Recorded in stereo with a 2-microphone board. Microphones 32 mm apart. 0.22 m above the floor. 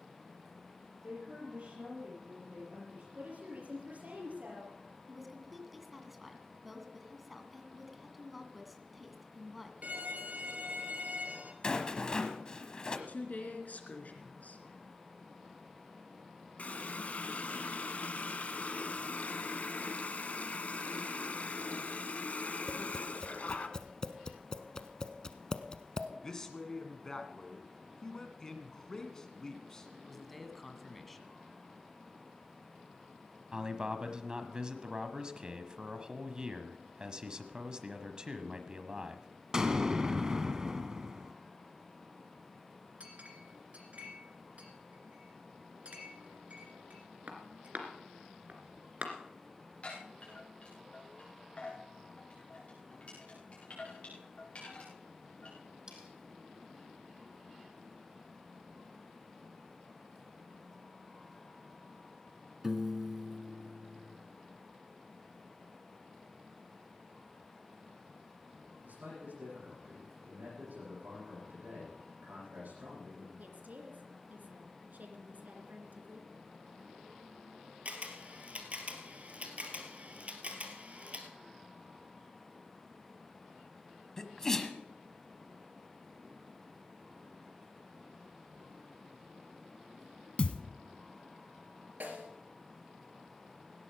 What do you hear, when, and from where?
1.0 s a woman speaking: 45° right (ahead or behind), 7 m; by 3.0 s 50° right (ahead or behind), 6 m
3.1 s a woman speaking: 55° right (ahead or behind), 5 m
5.1 s a woman speaking: 5° right (ahead or behind), 2 m
9.8 s a violin: 60° right (ahead or behind), 1.4 m
11.6 s a rattle: 30° left (ahead or behind), 1.1 m
13.1 s a woman speaking: 55° left (ahead or behind), 2.5 m
16.6 s a running tap: 55° left (ahead or behind), 1.3 m
22.7 s tapping: 25° left (ahead or behind), 0.8 m
26.2 s a man speaking: 20° left (ahead or behind), 2 m
30.0 s a man speaking: 5° left (ahead or behind), 1.7 m
33.5 s a man speaking: 25° right (ahead or behind), 1.2 m
39.5 s an explosion: 20° right (ahead or behind), 1.1 m
43.0 s a clink: 50° right (ahead or behind), 2.5 m
49.8 s a chime: 40° left (ahead or behind), 7.5 m
55.9 s cutlery clinking: 25° right (ahead or behind), 4.5 m
62.6 s a piano: 15° right (ahead or behind), 0.6 m
68.8 s a man speaking: 70° right (ahead or behind), 10 m
73.4 s a woman speaking: 65° right (ahead or behind), 2.5 m
77.8 s a camera shutter: 45° right (ahead or behind), 1.9 m
84.2 s a sneeze: 15° left (ahead or behind), 1.4 m
90.4 s a thud: 40° left (ahead or behind), 0.9 m
92.0 s a snare drum: 70° right (ahead or behind), 2.5 m